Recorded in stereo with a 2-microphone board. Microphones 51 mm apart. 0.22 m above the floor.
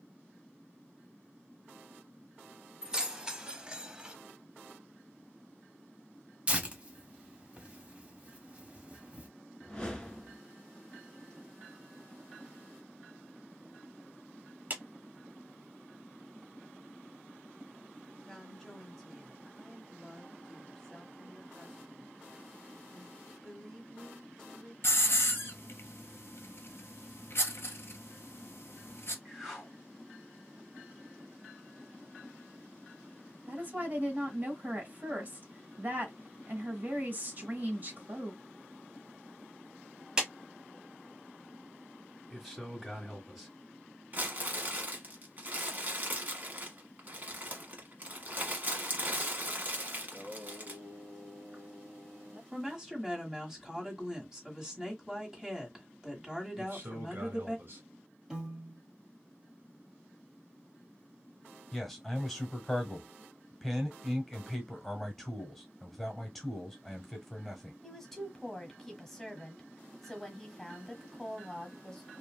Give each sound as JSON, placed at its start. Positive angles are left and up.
{"t": 2.8, "sound": "keys jangling", "side_deg": -15, "distance_m": 0.9}
{"t": 6.5, "sound": "tearing paper", "side_deg": -25, "distance_m": 1.0}
{"t": 9.6, "sound": "a whoosh", "side_deg": 20, "distance_m": 0.9}
{"t": 14.7, "sound": "a clap", "side_deg": -40, "distance_m": 1.0}
{"t": 18.3, "sound": "a woman speaking", "side_deg": 10, "distance_m": 1.0}
{"t": 24.8, "sound": "a hiss", "side_deg": 55, "distance_m": 0.8}
{"t": 29.2, "sound": "a whoosh", "side_deg": -5, "distance_m": 1.9}
{"t": 33.5, "sound": "a woman speaking", "side_deg": -40, "distance_m": 1.5}
{"t": 40.2, "sound": "a clap", "side_deg": -15, "distance_m": 1.2}
{"t": 42.3, "sound": "a man speaking", "side_deg": -5, "distance_m": 1.2}
{"t": 44.1, "sound": "crumpling", "side_deg": -35, "distance_m": 1.1}
{"t": 50.0, "sound": "singing", "side_deg": -20, "distance_m": 1.3}
{"t": 52.5, "sound": "a woman speaking", "side_deg": -10, "distance_m": 1.5}
{"t": 56.6, "sound": "a man speaking", "side_deg": -45, "distance_m": 1.9}
{"t": 58.3, "sound": "a piano", "side_deg": -10, "distance_m": 1.7}
{"t": 61.7, "sound": "a man speaking", "side_deg": 5, "distance_m": 1.1}
{"t": 67.8, "sound": "a woman speaking", "side_deg": 5, "distance_m": 1.1}